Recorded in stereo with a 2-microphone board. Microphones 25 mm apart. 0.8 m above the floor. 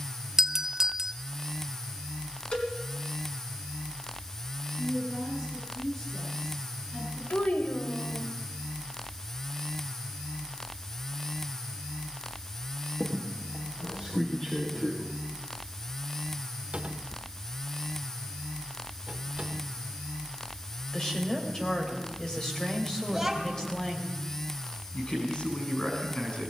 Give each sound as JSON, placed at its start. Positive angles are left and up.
{"t": 0.4, "sound": "a doorbell", "side_deg": -20, "distance_m": 0.8}
{"t": 2.5, "sound": "a cowbell", "side_deg": 50, "distance_m": 3.5}
{"t": 4.8, "sound": "a woman speaking", "side_deg": 45, "distance_m": 9.0}
{"t": 7.3, "sound": "a child speaking", "side_deg": 85, "distance_m": 2.5}
{"t": 13.0, "sound": "a squeak", "side_deg": 25, "distance_m": 5.0}
{"t": 16.7, "sound": "a cupboard door", "side_deg": -40, "distance_m": 1.3}
{"t": 20.9, "sound": "a woman speaking", "side_deg": 25, "distance_m": 3.5}
{"t": 23.1, "sound": "a child speaking", "side_deg": -10, "distance_m": 4.0}
{"t": 24.9, "sound": "a man speaking", "side_deg": 45, "distance_m": 8.0}